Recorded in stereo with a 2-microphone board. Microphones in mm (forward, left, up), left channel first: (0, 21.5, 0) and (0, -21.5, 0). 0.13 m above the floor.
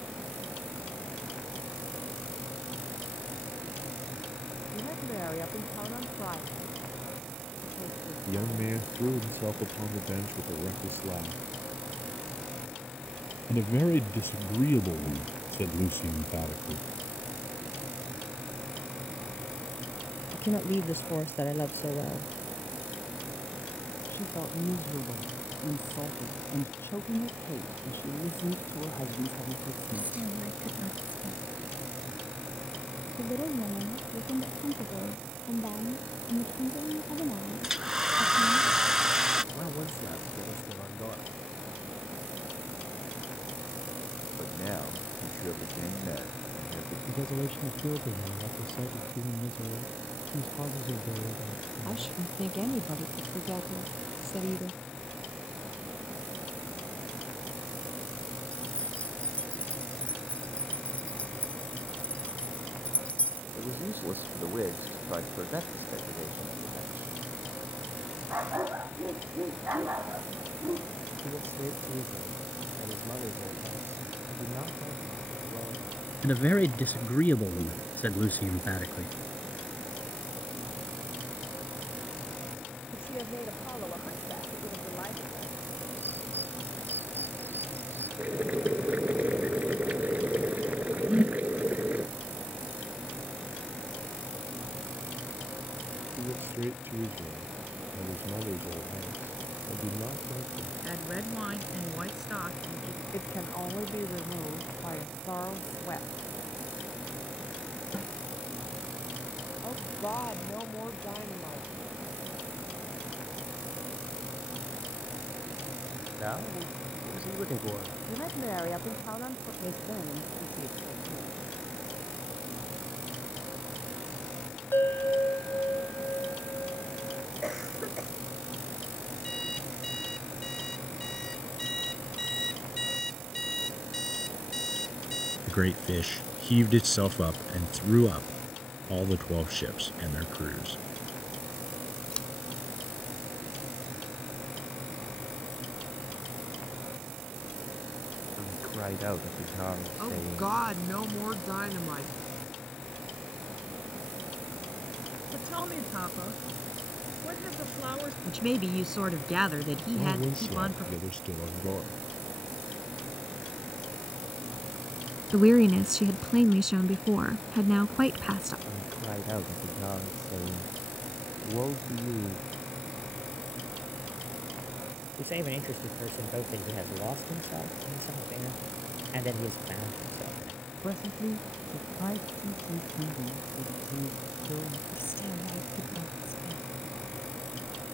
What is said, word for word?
You had Larry up in town on Friday. The young man threw himself upon the bench with a reckless laugh. "And a very disagreeable one," said Lucy emphatically. "I cannot leave this forest that I love so well." She felt miserable, insulted, and choking with hate as she listened to her husband's heavy footsteps. Still, I could not sleep. The little woman listened attentively, and then, in the twinkling of an eye, why was that little still on guard? But now, he surely came back. The desolation appealed to him at the sight of human misery, whose causes are buried out. "I shouldn't think anybody could forget her," said Edith. It was useless for the Whigs to try to prevent this degradation of the bench. He went straight to his own, and his mother's old house. He did not have him alone. "And a very disagreeable woman," said Lucy emphatically. Could she have made Apollo a hunchback, it would have delighted her. He went straight to his room, and his mother's old house, and did not thank him. Add red wine and white stock, and it can only be removed by a thorough sweat. Oh God, no more dynamite. Now, what was he looking for? We met Mary up in town on foot. Miss Burns received her. The great fish heaved itself up and threw up all the twelve ships and their crews. And he cried out at the tongue, "Oh saying, God, no more dynamite." But tell me, Papa, what had the flowers... Which maybe you sort of gather that he had to keep on... The other still on guard. The weariness she had plainly shown before had now quite passed up. And cried out at the tongue, saying, "Woe to you." We say of an interested person both that he has lost himself in something and that he has found himself in it. Presently, the pipe and two fingers with the two still. Still, I could not speak.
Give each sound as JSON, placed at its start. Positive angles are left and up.
{"t": 4.7, "sound": "a woman speaking", "side_deg": 85}
{"t": 8.3, "sound": "a man speaking", "side_deg": -60}
{"t": 13.5, "sound": "a man speaking", "side_deg": 60}
{"t": 20.3, "sound": "a woman speaking", "side_deg": 65}
{"t": 24.1, "sound": "a woman speaking", "side_deg": 65}
{"t": 29.9, "sound": "a woman speaking", "side_deg": -35}
{"t": 33.2, "sound": "a woman speaking", "side_deg": 30}
{"t": 37.6, "sound": "a hair dryer", "side_deg": -10}
{"t": 39.5, "sound": "a man speaking", "side_deg": 80}
{"t": 44.4, "sound": "a man speaking", "side_deg": 65}
{"t": 47.1, "sound": "a man speaking", "side_deg": 20}
{"t": 51.9, "sound": "a woman speaking", "side_deg": -5}
{"t": 58.5, "sound": "keys jangling", "side_deg": 30}
{"t": 63.5, "sound": "a man speaking", "side_deg": -50}
{"t": 68.3, "sound": "a dog barking", "side_deg": -55}
{"t": 71.2, "sound": "a man speaking", "side_deg": -70}
{"t": 76.2, "sound": "a man speaking", "side_deg": 40}
{"t": 82.9, "sound": "a woman speaking", "side_deg": 65}
{"t": 86.0, "sound": "a bird", "side_deg": -60}
{"t": 88.2, "sound": "boiling", "side_deg": -40}
{"t": 91.1, "sound": "a whoosh", "side_deg": -15}
{"t": 96.2, "sound": "a man speaking", "side_deg": -55}
{"t": 100.8, "sound": "a woman speaking", "side_deg": -10}
{"t": 103.1, "sound": "a woman speaking", "side_deg": 75}
{"t": 107.9, "sound": "a snare drum", "side_deg": -5}
{"t": 109.6, "sound": "a woman speaking", "side_deg": 55}
{"t": 116.2, "sound": "a man speaking", "side_deg": -30}
{"t": 118.1, "sound": "a woman speaking", "side_deg": 75}
{"t": 119.6, "sound": "a woman speaking", "side_deg": 50}
{"t": 124.7, "sound": "a bell", "side_deg": 60}
{"t": 127.4, "sound": "a cough", "side_deg": -10}
{"t": 129.2, "sound": "an alarm clock", "side_deg": 10}
{"t": 135.5, "sound": "a man speaking", "side_deg": 0}
{"t": 142.1, "sound": "scissors", "side_deg": 25}
{"t": 148.4, "sound": "a man speaking", "side_deg": -40}
{"t": 150.0, "sound": "a woman speaking", "side_deg": -5}
{"t": 155.3, "sound": "a woman speaking", "side_deg": -30}
{"t": 158.2, "sound": "a man speaking", "side_deg": -10}
{"t": 159.9, "sound": "a man speaking", "side_deg": 25}
{"t": 165.3, "sound": "a woman speaking", "side_deg": -10}
{"t": 168.7, "sound": "a man speaking", "side_deg": 5}
{"t": 175.2, "sound": "a man speaking", "side_deg": -60}
{"t": 180.8, "sound": "a man speaking", "side_deg": 80}
{"t": 184.9, "sound": "a woman speaking", "side_deg": 65}